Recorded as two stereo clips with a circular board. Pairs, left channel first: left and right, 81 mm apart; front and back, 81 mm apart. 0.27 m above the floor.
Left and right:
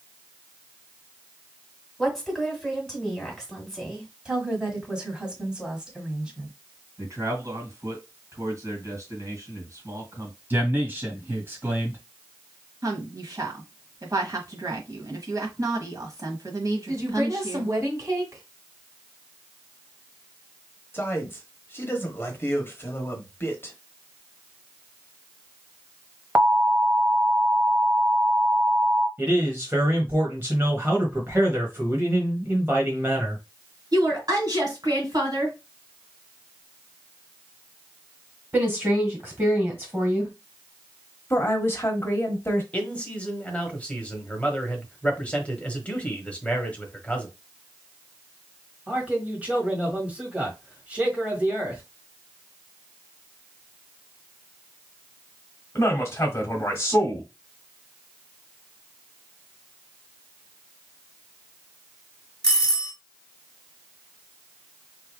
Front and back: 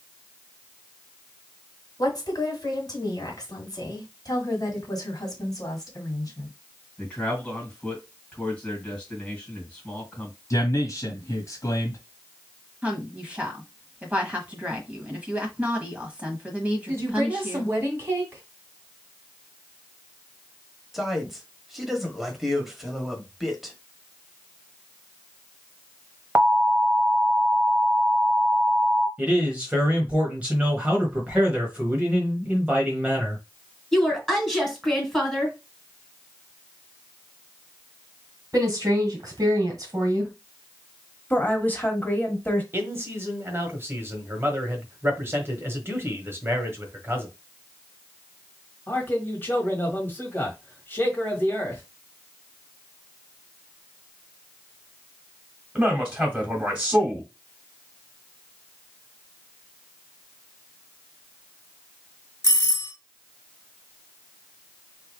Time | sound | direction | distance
2.0 | a woman speaking | 5° left | 1.7 m
4.2 | a woman speaking | 15° right | 1.6 m
7.0 | a man speaking | 70° right | 2 m
10.5 | a man speaking | 35° right | 1.5 m
12.8 | a woman speaking | 110° right | 1.3 m
16.9 | a woman speaking | 130° right | 1.8 m
20.9 | a man speaking | 95° left | 1.0 m
26.4 | an alarm | 140° right | 0.7 m
29.2 | a man speaking | 125° right | 1.0 m
33.9 | a woman speaking | 90° right | 2.5 m
38.5 | a woman speaking | 150° right | 2 m
41.3 | a woman speaking | 50° left | 1.1 m
42.7 | a man speaking | 150° left | 1.1 m
48.9 | a man speaking | 35° right | 1.5 m
55.8 | a man speaking | 110° left | 1.7 m
62.4 | a doorbell | 15° left | 2.5 m